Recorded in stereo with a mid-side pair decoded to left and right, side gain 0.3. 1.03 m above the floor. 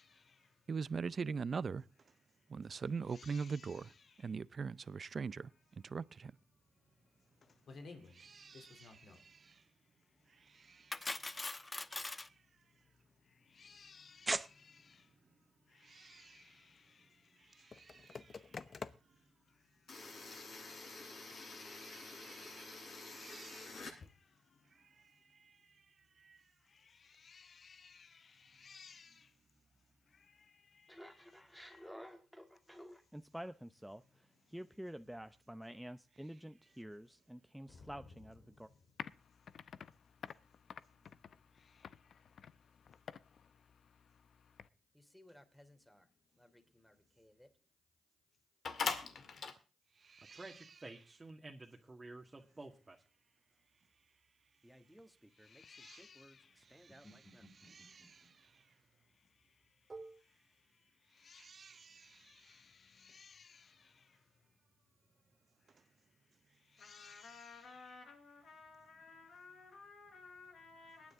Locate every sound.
0.7 s a man speaking: 55° right, 0.5 m
7.7 s a man speaking: 70° left, 3 m
10.9 s cutlery clinking: 25° left, 0.8 m
14.3 s tearing paper: 25° right, 0.7 m
17.7 s typing on a keyboard: 55° left, 0.8 m
19.9 s a buzzer: 65° left, 8.5 m
24.0 s a thud: 65° left, 4 m
30.9 s laughter: straight ahead, 1.9 m
33.1 s a man speaking: 5° right, 0.7 m
37.7 s an explosion: 60° left, 2 m
39.0 s typing on a keyboard: 70° left, 0.7 m
44.9 s a man speaking: 5° left, 3 m
48.6 s a door slam: 65° left, 2 m
50.2 s a man speaking: 25° right, 1.9 m
54.6 s a man speaking: 5° right, 2 m
56.9 s laughter: 10° left, 5 m
59.9 s dishes clattering: 40° right, 2.5 m
66.8 s a trumpet: 70° left, 9.5 m